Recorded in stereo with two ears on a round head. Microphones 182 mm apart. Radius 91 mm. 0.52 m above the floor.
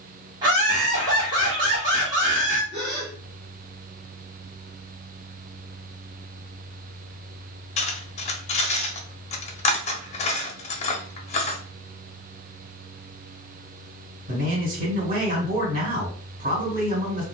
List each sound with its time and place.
0.4 s laughter: 20° right (ahead or behind), 1.3 m
2.7 s a gasp: 40° right (ahead or behind), 1.6 m
7.8 s cutlery clinking: 35° left (ahead or behind), 0.5 m
14.3 s a man speaking: 45° right (ahead or behind), 2.0 m